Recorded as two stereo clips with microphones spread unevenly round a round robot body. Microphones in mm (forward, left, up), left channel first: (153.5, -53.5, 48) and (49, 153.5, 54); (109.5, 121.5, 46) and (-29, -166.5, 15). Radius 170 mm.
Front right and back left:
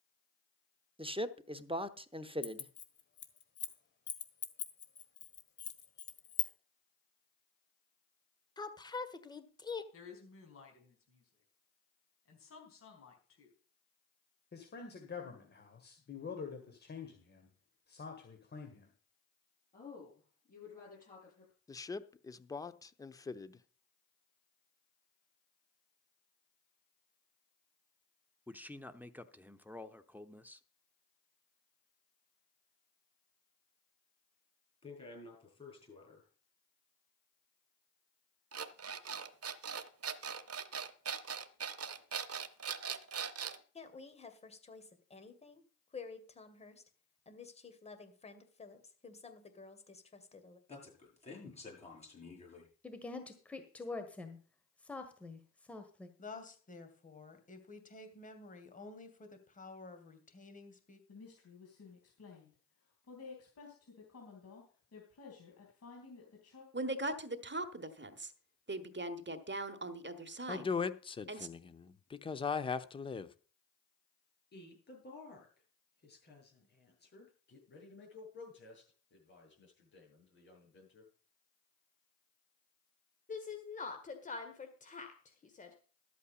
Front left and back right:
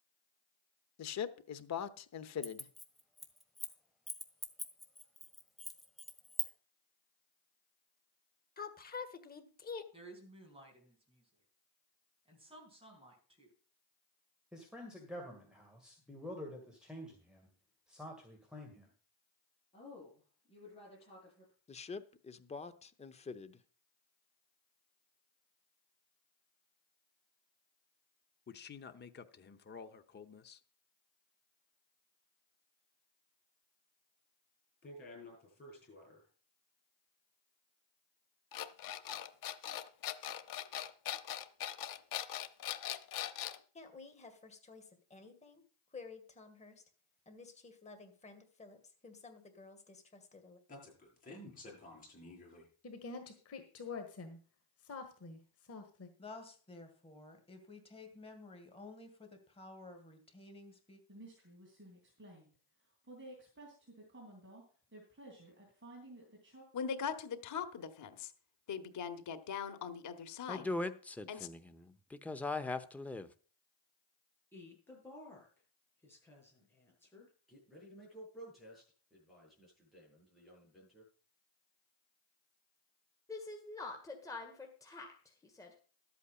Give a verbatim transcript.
The ship is bought and fitted. How perfectly dear. There is moonlight in its music, and some sunlight too. His friends at Government House, bewildered at this change in him, sought to reclaim him. Oh, you would rather talk of her. The ship is bought and fitted. Would she not make up to him for all her coldness? I think I am not the first to utter. Can't we have first choice of anything? Queried Tom Hurst, a mischief-loving friend of Philip's, whom some of the girls distrusted a little. That's a good thing, said Conniston eagerly. She began to creep towards him, softly, softly. Thus, therefore, if we take memory only for the power of retaining speech... The mystery was soon explained, for they expressed to the commandant their pleasure at finding that the child... When they got to the top of the fence, they began to get down on the other side. I do it, said Finnegan, because I have to live. Eat the bark, his cousin answered. Get ready to make your protest, advised Mister Damon to the young inventor. This is not a time for tact, he said.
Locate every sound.
1.0 s a man speaking: 55° left, 1.0 m
2.4 s keys jangling: 30° right, 1.6 m
8.6 s a woman speaking: 5° left, 1.7 m
9.9 s a woman speaking: 45° right, 4.5 m
14.5 s a man speaking: 30° right, 2.5 m
19.7 s a woman speaking: 10° right, 9.5 m
21.7 s a man speaking: straight ahead, 0.9 m
28.5 s a man speaking: 40° left, 0.8 m
34.8 s a man speaking: 5° left, 9.5 m
38.5 s an alarm clock: 100° left, 0.8 m
43.8 s a woman speaking: 5° right, 2.5 m
50.7 s a man speaking: straight ahead, 7.5 m
52.8 s a woman speaking: 20° left, 1.7 m
56.2 s a woman speaking: 10° right, 2.5 m
61.1 s a woman speaking: 65° right, 3.5 m
66.7 s a woman speaking: 90° left, 1.3 m
70.5 s a man speaking: 30° right, 0.8 m
74.5 s a woman speaking: 20° right, 7 m
77.5 s a man speaking: 25° right, 9.5 m
83.3 s a woman speaking: 20° right, 1.8 m